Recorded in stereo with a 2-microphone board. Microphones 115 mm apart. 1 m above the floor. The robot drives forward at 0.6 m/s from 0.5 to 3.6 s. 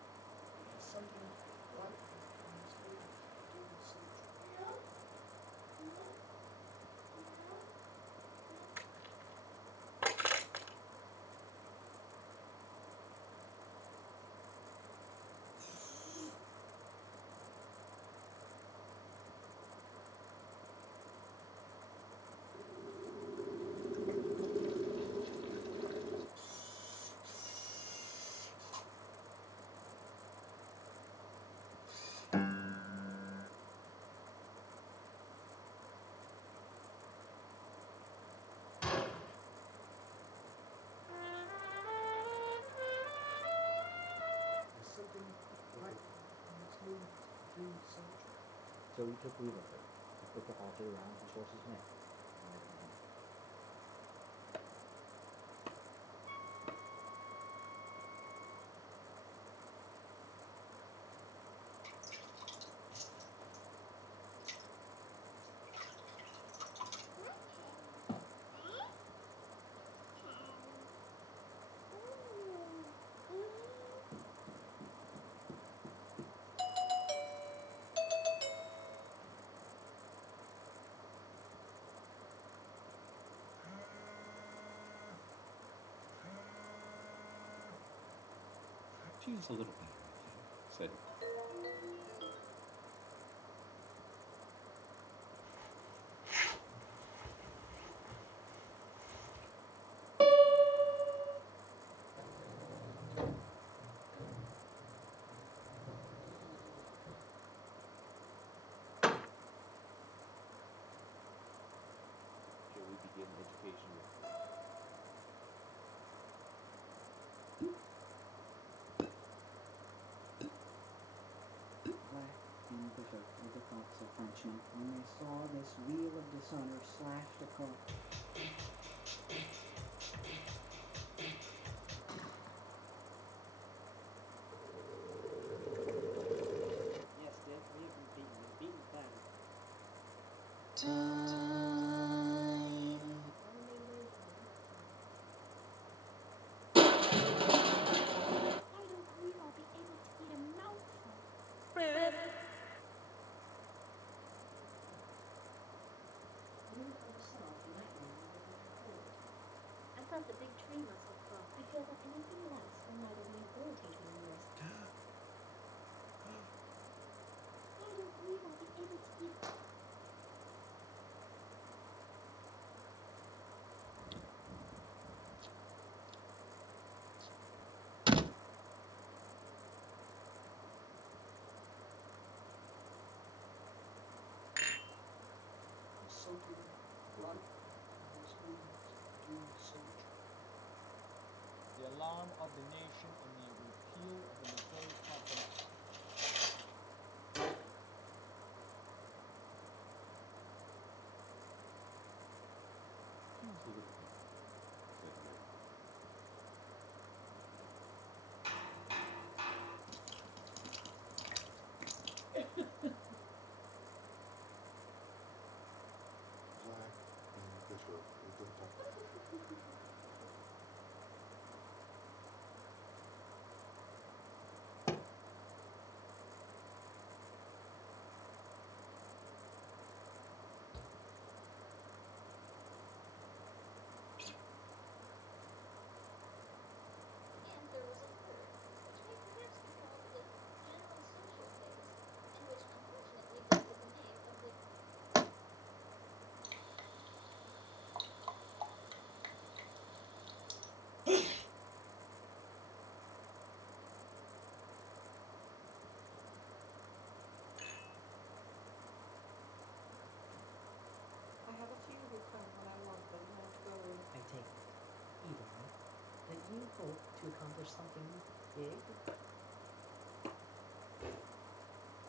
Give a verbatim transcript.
There's something right in this baby doing the surgery. So we took leave of her. We put the halter around his horse's neck and led him in. She's a little better, I think, said he. Shall we begin education with food? Berserk with the thoughts of Frenchmen when they saw this wheel of dishonor slashed across. Yes, Dick, we have been beaten. We've beaten battle. Time. Only wait a minute. I don't believe I'll be able to eat a mouthful. You of yourself, the nightmare, never winter cold. I thought the big tree must have fallen. I feel that anything less will neither be debilitating nor scared. I don't believe I'll be able to eat. There's something right in those movements of doing surgery. The alarm of the nation on the repeal of the Missouri Compromise. Feels a little better, said Mary. Black and bitter with the thought. And there was a third, which may perhaps be called the general social phase, and which unfortunately takes the name of the I have a few who come when I want them and go in. I take it, evenly, that you hope to accomplish something big?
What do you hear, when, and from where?
0.7 s a man speaking: 75° right (ahead or behind), 5 m; by 4.3 s 55° right (ahead or behind), 5.5 m
4.4 s a child speaking: 85° right, 5.5 m
8.8 s crushing: 20° right (ahead or behind), 3 m
15.6 s a zipper: 60° right (ahead or behind), 4 m
22.5 s boiling: 50° right (ahead or behind), 2 m
26.4 s a camera shutter: 50° right (ahead or behind), 3.5 m
32.3 s a piano: 30° left (ahead or behind), 0.5 m
38.8 s a gunshot: 10° left (ahead or behind), 3 m
41.1 s a trumpet: 45° right (ahead or behind), 6 m
44.7 s a man speaking: 10° right (ahead or behind), 3 m
48.9 s a man speaking: 30° right (ahead or behind), 1.0 m
54.5 s chopping: 60° right (ahead or behind), 1.6 m
56.3 s a flute: 80° right, 5.5 m
61.8 s dripping: 75° right (ahead or behind), 7 m
67.2 s a child speaking: 45° left (ahead or behind), 0.5 m
74.1 s footsteps: 40° right (ahead or behind), 1.2 m; by 76.3 s 65° right (ahead or behind), 3 m
76.6 s a doorbell: 45° right (ahead or behind), 2.0 m
83.6 s a phone buzzing: 25° right (ahead or behind), 2.5 m
89.2 s a man speaking: 70° right (ahead or behind), 1.2 m
91.1 s a ringtone: 65° right (ahead or behind), 3 m
95.4 s a zipper: 20° right (ahead or behind), 3.5 m
100.2 s a piano: 45° right (ahead or behind), 0.6 m
102.2 s a sliding door: 40° right (ahead or behind), 6.5 m
109.0 s a door slam: 5° right (ahead or behind), 0.6 m
112.7 s a man speaking: 20° right (ahead or behind), 0.8 m
114.2 s a piano: 30° left (ahead or behind), 1.2 m
117.6 s a pop: 50° right (ahead or behind), 1.4 m
122.0 s a man speaking: 50° right (ahead or behind), 1.6 m
127.9 s a snare drum: 80° right, 4.5 m
132.1 s a gunshot: 30° left (ahead or behind), 0.9 m
134.5 s boiling: 5° right (ahead or behind), 1.0 m
137.2 s a man speaking: 65° right (ahead or behind), 2 m
140.8 s singing: 35° right (ahead or behind), 0.6 m
143.4 s a woman speaking: 15° right (ahead or behind), 5.5 m
146.8 s crushing: 50° right (ahead or behind), 0.8 m
148.7 s a woman speaking: 10° right (ahead or behind), 1.6 m
151.8 s singing: 15° left (ahead or behind), 0.5 m
156.7 s a woman speaking: 50° right (ahead or behind), 5.5 m
160.0 s a woman speaking: 15° right (ahead or behind), 3 m
161.6 s a woman speaking: 80° right, 4 m
164.6 s a gasp: 15° right (ahead or behind), 5 m
167.8 s a woman speaking: 50° right (ahead or behind), 1.9 m
169.4 s an explosion: 30° right (ahead or behind), 0.5 m
173.8 s chewing: 45° right (ahead or behind), 0.7 m
178.1 s a door slam: 45° right (ahead or behind), 0.6 m
184.6 s a rattle: 25° right (ahead or behind), 1.6 m
186.0 s a man speaking: 70° right (ahead or behind), 4 m
191.8 s a man speaking: 35° left (ahead or behind), 0.7 m
194.4 s cutlery clinking: 80° right, 3 m
197.3 s a gunshot: 10° right (ahead or behind), 2 m
203.4 s a man speaking: 55° right (ahead or behind), 0.9 m
208.4 s hammering: 60° right (ahead or behind), 6 m
209.9 s dripping: 65° right (ahead or behind), 1.7 m
212.3 s a giggle: 75° right (ahead or behind), 7 m
216.5 s a man speaking: 50° right (ahead or behind), 3 m
218.8 s laughter: 65° right (ahead or behind), 8 m
224.9 s a thud: 25° left (ahead or behind), 0.8 m
230.7 s a shout: 40° right (ahead or behind), 4 m
234.2 s a guitar: 55° right (ahead or behind), 1.4 m
237.4 s a woman speaking: 45° right (ahead or behind), 4 m
243.5 s a thud: 30° right (ahead or behind), 0.6 m
246.4 s dripping: 45° right (ahead or behind), 1.3 m
251.1 s a sneeze: 70° right (ahead or behind), 0.7 m
257.6 s a rattle: 65° right (ahead or behind), 1.9 m
261.5 s a woman speaking: 55° right (ahead or behind), 3 m
264.1 s a man speaking: 5° right (ahead or behind), 1.8 m
269.1 s chopping: 55° right (ahead or behind), 3.5 m
271.0 s knocking: 15° right (ahead or behind), 3 m